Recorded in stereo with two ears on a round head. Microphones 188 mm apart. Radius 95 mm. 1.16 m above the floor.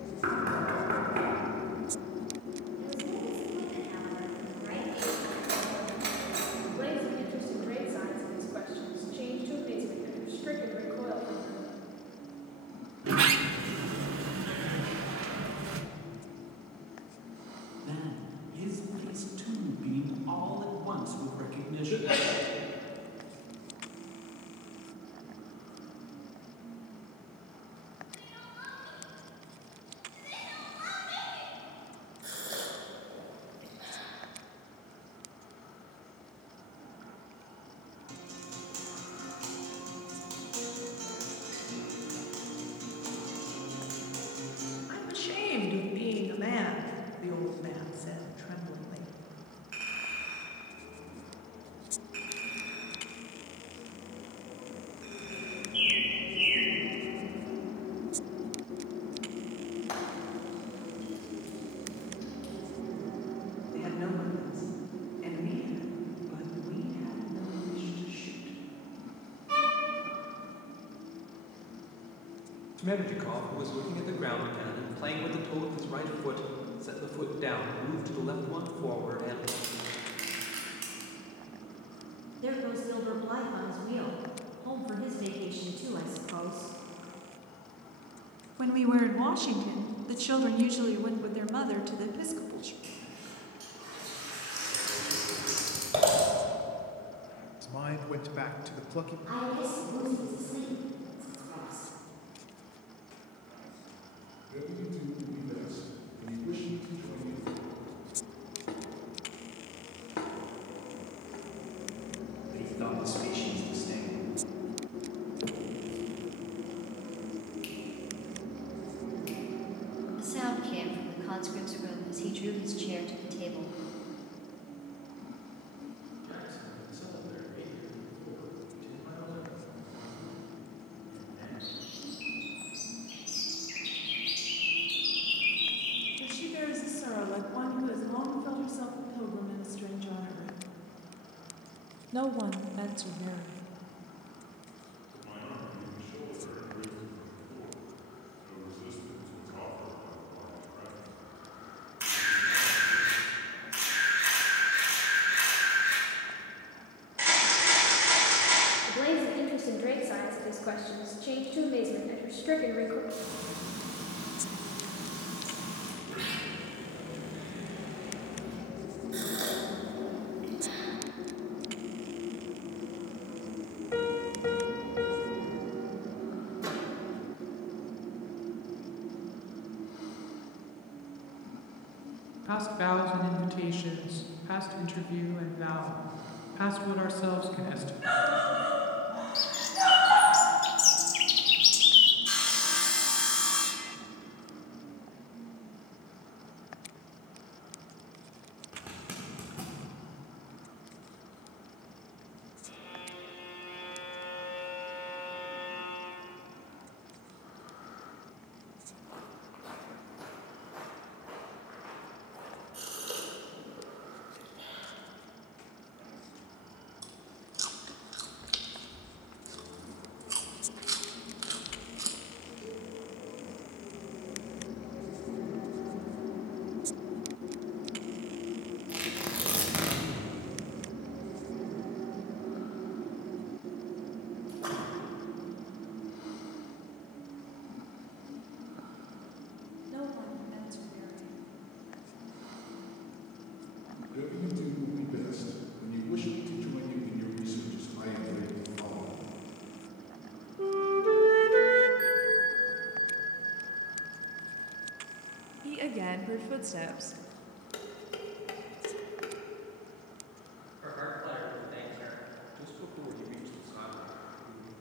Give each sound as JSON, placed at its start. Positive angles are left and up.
{"t": 0.2, "sound": "knocking", "side_deg": -50, "distance_m": 2.5}
{"t": 2.8, "sound": "a woman speaking", "side_deg": -50, "distance_m": 4.5}
{"t": 4.9, "sound": "cutlery clinking", "side_deg": -55, "distance_m": 1.5}
{"t": 6.7, "sound": "a woman speaking", "side_deg": -10, "distance_m": 2.5}
{"t": 13.0, "sound": "a sliding door", "side_deg": -65, "distance_m": 0.6}
{"t": 17.9, "sound": "a man speaking", "side_deg": -70, "distance_m": 1.6}
{"t": 21.9, "sound": "a sneeze", "side_deg": 65, "distance_m": 1.3}
{"t": 28.1, "sound": "crying", "side_deg": 15, "distance_m": 3.0}
{"t": 32.2, "sound": "a gasp", "side_deg": -20, "distance_m": 4.0}
{"t": 38.1, "sound": "a guitar", "side_deg": -75, "distance_m": 1.9}
{"t": 44.9, "sound": "a woman speaking", "side_deg": 60, "distance_m": 1.5}
{"t": 49.7, "sound": "a clink", "side_deg": -75, "distance_m": 5.0}
{"t": 55.7, "sound": "a bird", "side_deg": -5, "distance_m": 4.5}
{"t": 59.9, "sound": "frying", "side_deg": 35, "distance_m": 3.5}
{"t": 63.7, "sound": "a woman speaking", "side_deg": 5, "distance_m": 3.5}
{"t": 69.5, "sound": "a violin", "side_deg": -70, "distance_m": 5.0}
{"t": 72.8, "sound": "a man speaking", "side_deg": 15, "distance_m": 1.6}
{"t": 79.5, "sound": "crushing", "side_deg": -65, "distance_m": 2.5}
{"t": 82.4, "sound": "a woman speaking", "side_deg": -65, "distance_m": 1.0}
{"t": 88.6, "sound": "a woman speaking", "side_deg": -85, "distance_m": 0.9}
{"t": 92.8, "sound": "a toilet flushing", "side_deg": -80, "distance_m": 4.0}
{"t": 94.6, "sound": "scissors", "side_deg": -30, "distance_m": 2.5}
{"t": 97.6, "sound": "a man speaking", "side_deg": 50, "distance_m": 0.8}
{"t": 99.3, "sound": "a woman speaking", "side_deg": -60, "distance_m": 3.0}
{"t": 104.5, "sound": "a man speaking", "side_deg": -65, "distance_m": 3.5}
{"t": 107.5, "sound": "dishes clattering", "side_deg": 55, "distance_m": 1.2}
{"t": 112.5, "sound": "a man speaking", "side_deg": 80, "distance_m": 3.5}
{"t": 115.4, "sound": "a finger snap", "side_deg": 70, "distance_m": 1.4}
{"t": 120.2, "sound": "a woman speaking", "side_deg": -5, "distance_m": 2.0}
{"t": 126.2, "sound": "a man speaking", "side_deg": 80, "distance_m": 3.0}
{"t": 131.6, "sound": "a bird", "side_deg": 40, "distance_m": 2.5}
{"t": 136.2, "sound": "a woman speaking", "side_deg": 35, "distance_m": 1.4}
{"t": 142.1, "sound": "a woman speaking", "side_deg": -25, "distance_m": 0.5}
{"t": 145.1, "sound": "a man speaking", "side_deg": 40, "distance_m": 4.0}
{"t": 152.0, "sound": "a camera shutter", "side_deg": -10, "distance_m": 3.5}
{"t": 158.9, "sound": "a woman speaking", "side_deg": 50, "distance_m": 0.8}
{"t": 163.1, "sound": "frying", "side_deg": -80, "distance_m": 3.0}
{"t": 166.0, "sound": "a sliding door", "side_deg": -60, "distance_m": 2.5}
{"t": 169.1, "sound": "a gasp", "side_deg": -50, "distance_m": 2.5}
{"t": 173.9, "sound": "a piano", "side_deg": 15, "distance_m": 1.3}
{"t": 176.6, "sound": "a microwave", "side_deg": -15, "distance_m": 1.5}
{"t": 182.4, "sound": "a woman speaking", "side_deg": 60, "distance_m": 1.1}
{"t": 188.0, "sound": "a scream", "side_deg": 0, "distance_m": 4.0}
{"t": 189.3, "sound": "a bird", "side_deg": 70, "distance_m": 0.7}
{"t": 192.2, "sound": "sawing", "side_deg": 5, "distance_m": 0.5}
{"t": 198.7, "sound": "a zipper", "side_deg": -10, "distance_m": 2.0}
{"t": 202.6, "sound": "a violin", "side_deg": 10, "distance_m": 1.7}
{"t": 208.8, "sound": "footsteps", "side_deg": 20, "distance_m": 1.7}
{"t": 212.7, "sound": "a gasp", "side_deg": -35, "distance_m": 1.9}
{"t": 217.0, "sound": "chewing", "side_deg": -15, "distance_m": 0.7}
{"t": 222.6, "sound": "a cowbell", "side_deg": 25, "distance_m": 2.0}
{"t": 228.9, "sound": "tearing paper", "side_deg": -10, "distance_m": 1.3}
{"t": 234.5, "sound": "a splash", "side_deg": -25, "distance_m": 3.5}
{"t": 239.9, "sound": "a woman speaking", "side_deg": -40, "distance_m": 1.9}
{"t": 244.1, "sound": "a man speaking", "side_deg": 75, "distance_m": 3.0}
{"t": 250.6, "sound": "a flute", "side_deg": -30, "distance_m": 0.6}
{"t": 252.0, "sound": "a bell", "side_deg": -20, "distance_m": 0.5}
{"t": 255.6, "sound": "a woman speaking", "side_deg": -35, "distance_m": 0.6}
{"t": 257.7, "sound": "dishes clattering", "side_deg": 65, "distance_m": 1.2}
{"t": 260.8, "sound": "a man speaking", "side_deg": -55, "distance_m": 4.5}
{"t": 262.6, "sound": "a man speaking", "side_deg": -55, "distance_m": 1.1}